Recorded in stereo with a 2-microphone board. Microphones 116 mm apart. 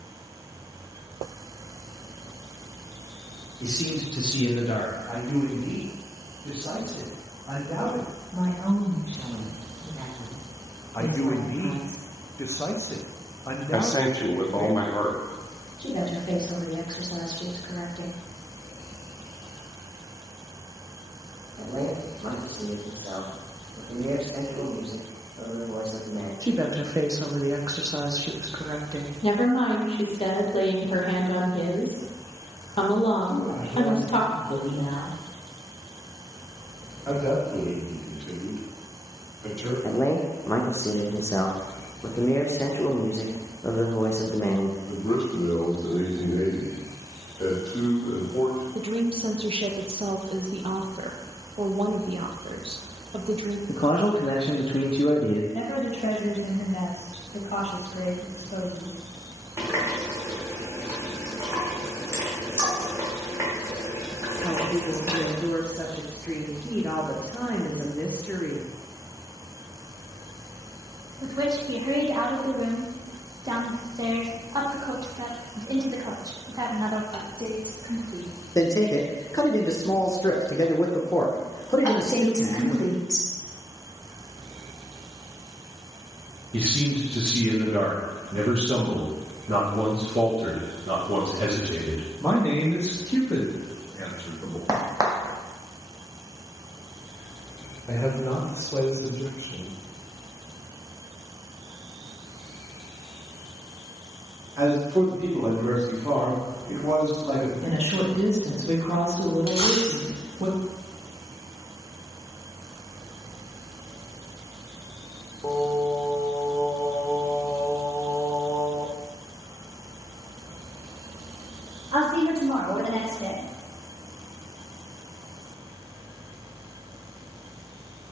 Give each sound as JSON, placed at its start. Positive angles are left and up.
{"t": 3.6, "sound": "a man speaking", "side_deg": 30, "distance_m": 1.2}
{"t": 5.1, "sound": "a man speaking", "side_deg": -55, "distance_m": 1.4}
{"t": 8.3, "sound": "a woman speaking", "side_deg": -15, "distance_m": 1.0}
{"t": 10.9, "sound": "a man speaking", "side_deg": 25, "distance_m": 0.5}
{"t": 13.7, "sound": "a man speaking", "side_deg": 35, "distance_m": 0.6}
{"t": 15.8, "sound": "a woman speaking", "side_deg": 40, "distance_m": 1.1}
{"t": 21.6, "sound": "a man speaking", "side_deg": -50, "distance_m": 1.2}
{"t": 26.4, "sound": "a woman speaking", "side_deg": -30, "distance_m": 0.6}
{"t": 29.2, "sound": "a woman speaking", "side_deg": 55, "distance_m": 0.8}
{"t": 33.3, "sound": "a man speaking", "side_deg": 45, "distance_m": 1.4}
{"t": 37.0, "sound": "a man speaking", "side_deg": 0, "distance_m": 2.0}
{"t": 39.8, "sound": "a man speaking", "side_deg": 25, "distance_m": 0.5}
{"t": 44.9, "sound": "a man speaking", "side_deg": 35, "distance_m": 1.4}
{"t": 48.7, "sound": "a woman speaking", "side_deg": -55, "distance_m": 0.5}
{"t": 53.7, "sound": "a man speaking", "side_deg": 45, "distance_m": 0.5}
{"t": 55.5, "sound": "a woman speaking", "side_deg": 70, "distance_m": 0.8}
{"t": 59.6, "sound": "a running tap", "side_deg": -20, "distance_m": 1.1}
{"t": 64.4, "sound": "a woman speaking", "side_deg": 10, "distance_m": 0.6}
{"t": 71.2, "sound": "a woman speaking", "side_deg": -35, "distance_m": 0.8}
{"t": 77.1, "sound": "a woman speaking", "side_deg": -45, "distance_m": 1.0}
{"t": 78.5, "sound": "a man speaking", "side_deg": 30, "distance_m": 0.7}
{"t": 81.8, "sound": "a woman speaking", "side_deg": 30, "distance_m": 1.4}
{"t": 86.5, "sound": "a man speaking", "side_deg": -55, "distance_m": 1.1}
{"t": 92.2, "sound": "a man speaking", "side_deg": 10, "distance_m": 0.8}
{"t": 94.7, "sound": "a crack", "side_deg": -30, "distance_m": 0.8}
{"t": 97.9, "sound": "a man speaking", "side_deg": 25, "distance_m": 0.8}
{"t": 104.6, "sound": "a man speaking", "side_deg": -30, "distance_m": 1.5}
{"t": 107.6, "sound": "a woman speaking", "side_deg": -60, "distance_m": 1.3}
{"t": 109.5, "sound": "a dropped coin", "side_deg": 55, "distance_m": 1.2}
{"t": 115.4, "sound": "singing", "side_deg": 20, "distance_m": 0.6}
{"t": 121.9, "sound": "a woman speaking", "side_deg": -55, "distance_m": 1.8}